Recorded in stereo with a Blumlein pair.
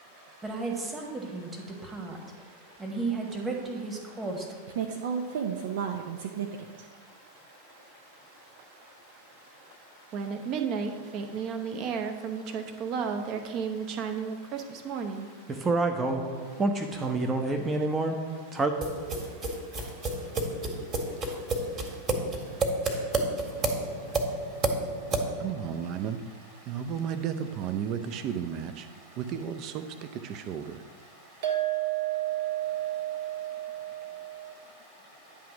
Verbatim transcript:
But I had suffered him to depart, and he had directed his course to which makes all things alive and significant. When at midnight, faintly on the air from the church below, there came the chiming of Christmas morning. Before I go, won't you tell me you don't hate me anymore? It's hard. Come on, Lyman. I'll roll my death upon you at the shooting match with the old soap stick at your shoulder.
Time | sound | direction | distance
0.4 | a woman speaking | 10° right | 1.4 m
4.7 | a woman speaking | 55° right | 0.6 m
10.1 | a woman speaking | 40° right | 0.9 m
15.5 | a man speaking | 15° right | 0.8 m
18.8 | tapping | 25° right | 1.9 m
25.4 | a man speaking | 35° right | 0.6 m
31.4 | a clink | 55° right | 1.3 m